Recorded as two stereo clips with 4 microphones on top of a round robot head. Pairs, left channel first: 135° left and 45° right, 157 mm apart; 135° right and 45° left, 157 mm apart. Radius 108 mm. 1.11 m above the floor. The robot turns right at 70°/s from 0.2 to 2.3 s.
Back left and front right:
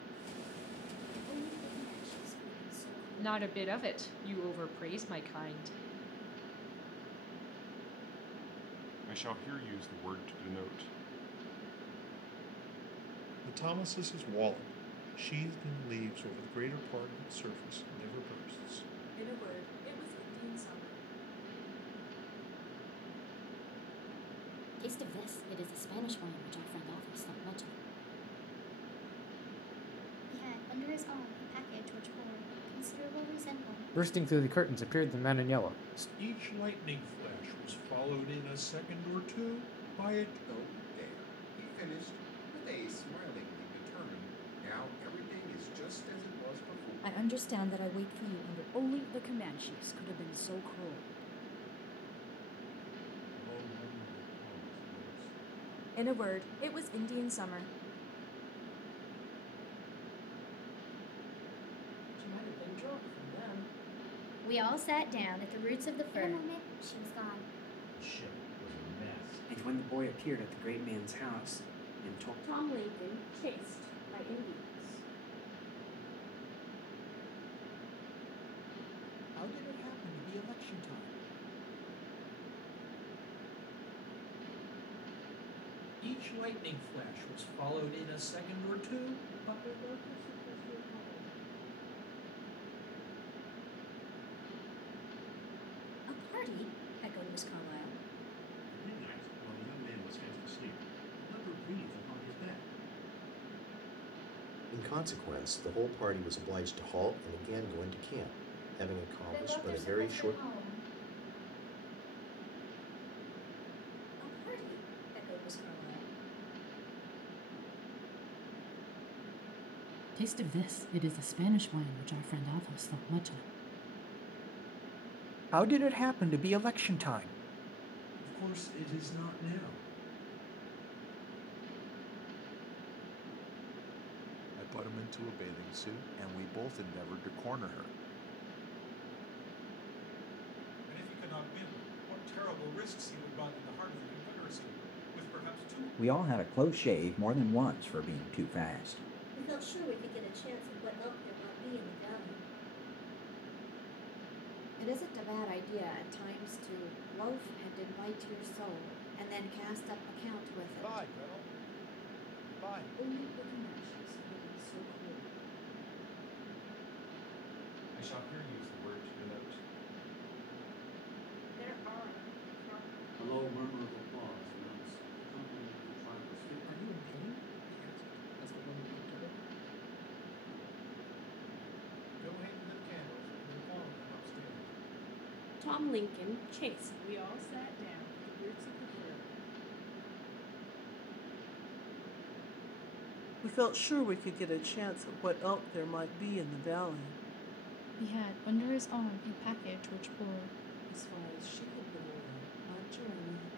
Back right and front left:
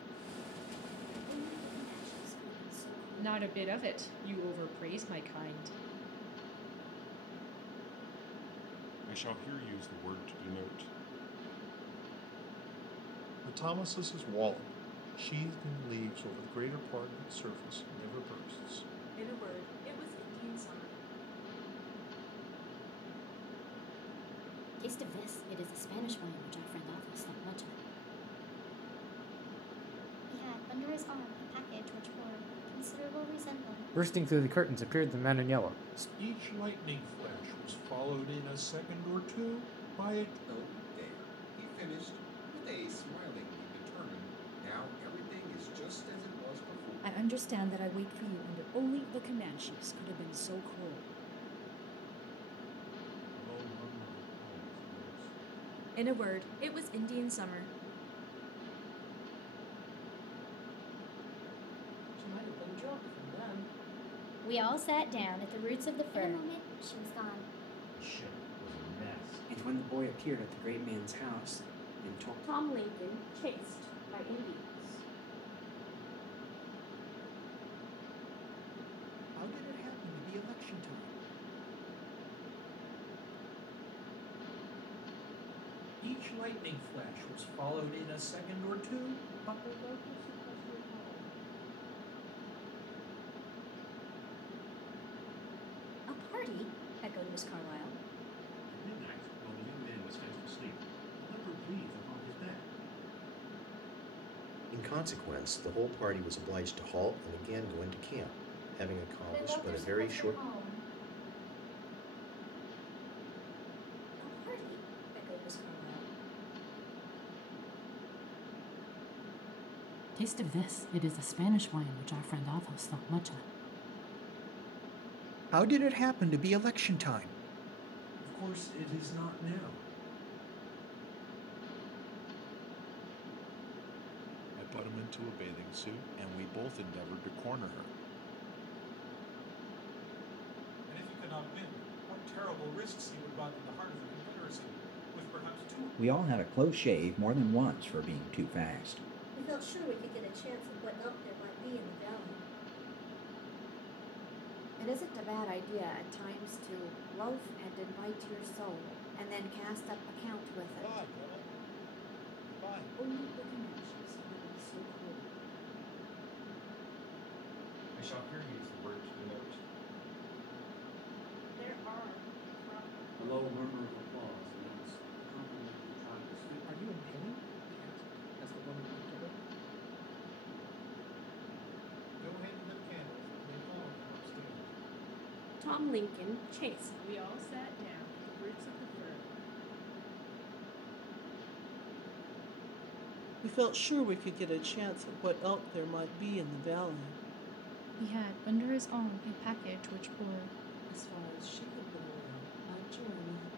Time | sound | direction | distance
1.3 | a woman speaking | 20° left | 3 m
3.2 | a woman speaking | 50° left | 1.0 m
9.1 | a man speaking | 130° right | 0.9 m
13.4 | a man speaking | 15° right | 0.8 m
19.2 | a woman speaking | 140° left | 2.5 m
24.8 | a woman speaking | 175° right | 1.0 m
30.3 | a woman speaking | 5° right | 1.2 m
34.0 | a man speaking | 90° left | 0.6 m
36.2 | a man speaking | 110° left | 1.6 m
40.5 | a man speaking | 100° left | 3 m
47.0 | a woman speaking | 80° left | 1.0 m
48.7 | a woman speaking | 55° left | 0.7 m
53.3 | a man speaking | 105° left | 4.5 m
56.0 | a woman speaking | 60° left | 0.8 m
62.2 | a woman speaking | 100° left | 7.5 m
64.4 | a woman speaking | 170° left | 0.8 m
66.1 | a woman speaking | 165° left | 1.7 m
68.0 | a man speaking | 110° left | 7.5 m
69.5 | a man speaking | 95° left | 2 m
72.4 | a woman speaking | 140° left | 2.5 m
79.3 | a man speaking | 80° left | 0.9 m
86.0 | a man speaking | 120° left | 3 m
89.6 | a woman speaking | 145° left | 2.5 m
96.1 | a woman speaking | 140° left | 1.6 m
98.7 | a man speaking | 90° left | 7 m
104.7 | a man speaking | 20° left | 1.1 m
109.3 | a woman speaking | 120° left | 5.5 m
114.2 | a woman speaking | 100° left | 5 m
120.2 | a woman speaking | 45° right | 0.8 m
125.5 | a man speaking | 30° left | 0.5 m
128.2 | a man speaking | 120° left | 1.7 m
134.6 | a man speaking | 15° left | 0.6 m
140.9 | a man speaking | 100° left | 5 m
146.0 | a man speaking | 65° left | 0.6 m
149.3 | a woman speaking | 85° left | 5 m
154.8 | a woman speaking | 150° left | 1.3 m
160.7 | a man speaking | 145° right | 1.0 m
163.0 | a woman speaking | 150° left | 1.6 m
167.9 | a man speaking | 125° left | 5 m
171.5 | a woman speaking | 95° left | 4 m
173.2 | a man speaking | 90° left | 2.5 m
176.7 | a man speaking | 130° left | 0.9 m
182.2 | a man speaking | 105° left | 4.5 m
185.6 | a woman speaking | 80° left | 1.4 m
187.0 | a woman speaking | 90° left | 1.8 m
193.4 | a woman speaking | 65° left | 0.8 m
198.0 | a woman speaking | 85° left | 0.6 m
200.9 | a woman speaking | 170° left | 1.7 m